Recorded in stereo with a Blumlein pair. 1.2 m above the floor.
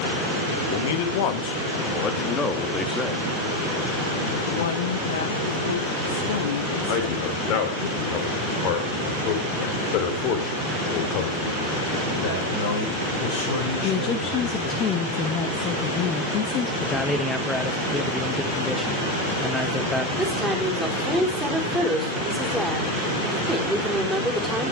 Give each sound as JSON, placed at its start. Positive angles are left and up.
{"t": 0.6, "sound": "a man speaking", "azimuth_deg": 60, "distance_m": 1.8}
{"t": 4.5, "sound": "a woman speaking", "azimuth_deg": 60, "distance_m": 0.8}
{"t": 6.9, "sound": "a man speaking", "azimuth_deg": 40, "distance_m": 4.0}
{"t": 12.2, "sound": "a man speaking", "azimuth_deg": 65, "distance_m": 5.5}
{"t": 13.8, "sound": "a woman speaking", "azimuth_deg": 30, "distance_m": 1.7}
{"t": 16.8, "sound": "a man speaking", "azimuth_deg": 5, "distance_m": 1.1}
{"t": 20.2, "sound": "a woman speaking", "azimuth_deg": -5, "distance_m": 4.0}